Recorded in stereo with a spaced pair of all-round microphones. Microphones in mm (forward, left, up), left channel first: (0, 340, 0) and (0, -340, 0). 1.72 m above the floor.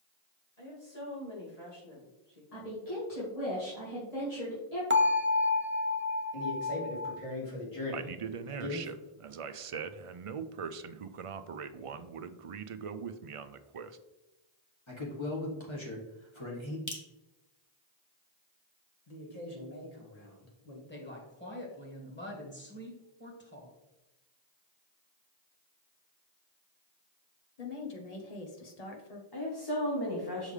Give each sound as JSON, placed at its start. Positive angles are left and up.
{"t": 0.6, "sound": "a woman speaking", "side_deg": 85, "distance_m": 2.5}
{"t": 2.5, "sound": "a woman speaking", "side_deg": 65, "distance_m": 1.9}
{"t": 4.9, "sound": "a bell", "side_deg": -20, "distance_m": 0.7}
{"t": 6.3, "sound": "a man speaking", "side_deg": 55, "distance_m": 2.5}
{"t": 7.9, "sound": "a man speaking", "side_deg": -60, "distance_m": 0.5}
{"t": 14.9, "sound": "a man speaking", "side_deg": 45, "distance_m": 1.7}
{"t": 16.9, "sound": "dripping", "side_deg": 25, "distance_m": 1.1}
{"t": 19.1, "sound": "a man speaking", "side_deg": 70, "distance_m": 1.9}
{"t": 20.9, "sound": "a woman speaking", "side_deg": 15, "distance_m": 1.8}
{"t": 27.6, "sound": "a woman speaking", "side_deg": 70, "distance_m": 1.1}
{"t": 29.3, "sound": "a woman speaking", "side_deg": 35, "distance_m": 1.0}